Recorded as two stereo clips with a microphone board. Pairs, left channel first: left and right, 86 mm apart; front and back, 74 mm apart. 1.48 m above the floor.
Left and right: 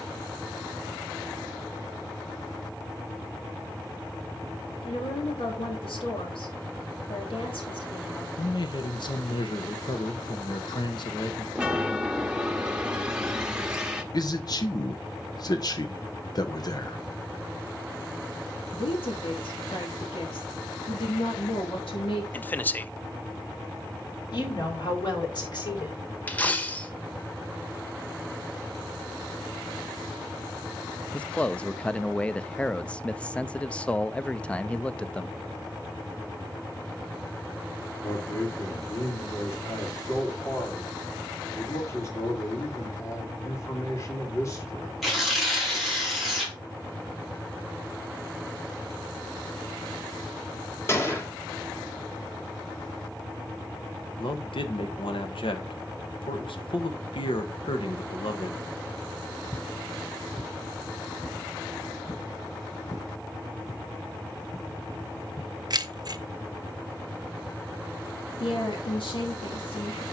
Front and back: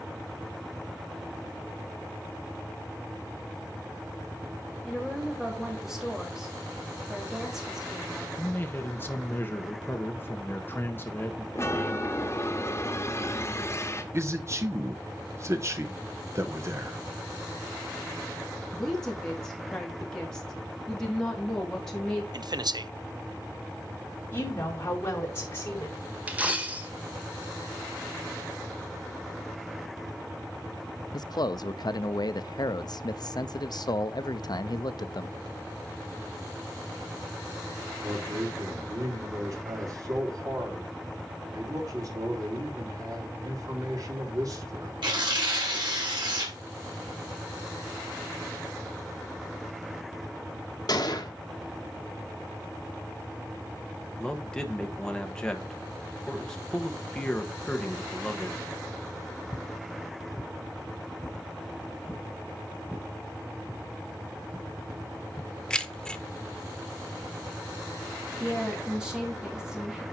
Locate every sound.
4.8 s a woman speaking: 95° left, 3.5 m
8.4 s a man speaking: 60° left, 1.4 m
11.6 s a chime: 15° right, 1.1 m
14.1 s a man speaking: 130° left, 1.3 m
18.7 s a woman speaking: 80° left, 3 m
22.3 s a man speaking: 160° left, 0.5 m
24.3 s a woman speaking: 60° left, 4 m
26.3 s a dropped coin: 135° left, 1.2 m
31.1 s a man speaking: 15° left, 0.5 m
38.0 s a man speaking: 145° left, 3.5 m
45.0 s tearing paper: straight behind, 4 m
50.9 s a gunshot: 30° left, 1.9 m
54.2 s a man speaking: 80° left, 1.5 m
59.5 s footsteps: 15° right, 1.8 m; by 65.5 s 115° left, 3.5 m
65.7 s keys jangling: 75° right, 0.8 m
68.4 s a woman speaking: 100° left, 2.5 m